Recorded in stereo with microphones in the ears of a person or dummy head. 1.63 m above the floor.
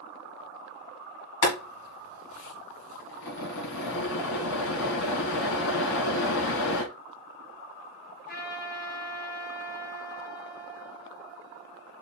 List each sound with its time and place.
1.4 s boiling: 70° left (ahead or behind), 1.7 m
8.3 s a trumpet: 55° left (ahead or behind), 2.5 m